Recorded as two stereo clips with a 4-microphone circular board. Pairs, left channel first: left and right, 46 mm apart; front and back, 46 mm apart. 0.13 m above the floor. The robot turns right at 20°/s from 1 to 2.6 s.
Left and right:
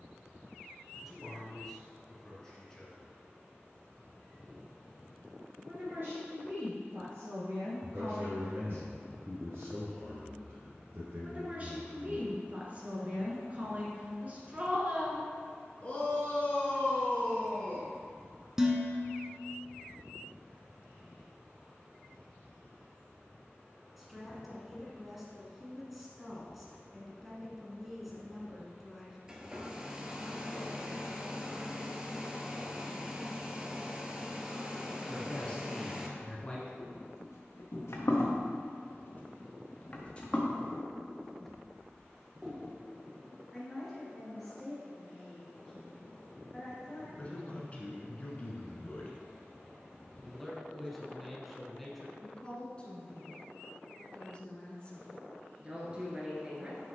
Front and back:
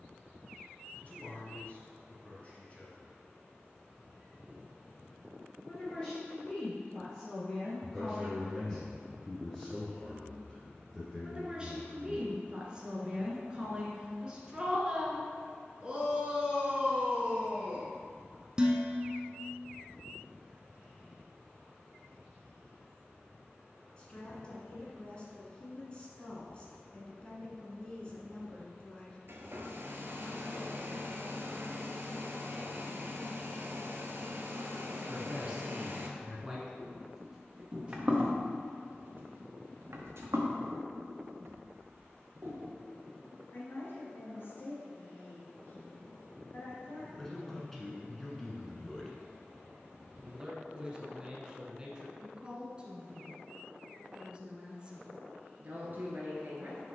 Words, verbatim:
Two armies approach each other. Because they were many who were so ardent that they What were she to me? Thought Sylvia, calling, Estrada! Oh! Strata gave rest to human skulls and depending from these a number drive Her best came in a white pool. I might have been mistaken, Hay King, but I thought If you want to, you'll do no good. You learn the ways of men so nature. He called to me. There was no answer. Don't do anything risky.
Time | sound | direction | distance
1.0 | a man speaking | 5° right | 1.6 m
5.7 | a woman speaking | 70° right | 1.8 m
7.8 | a man speaking | 80° right | 1.7 m
11.2 | a woman speaking | 125° right | 1.4 m
15.8 | a shout | 130° left | 2 m
18.6 | dishes clattering | 155° right | 0.8 m
24.0 | a woman speaking | 10° right | 1.3 m
29.3 | a hair dryer | 160° right | 0.8 m
35.1 | a man speaking | 125° left | 1.3 m
36.8 | footsteps | 100° left | 2 m
43.5 | a woman speaking | 5° left | 1.9 m
47.2 | a man speaking | 75° left | 1.2 m
50.2 | a man speaking | 175° left | 1.0 m
52.2 | a woman speaking | 135° left | 1.2 m
55.6 | a woman speaking | 150° right | 1.8 m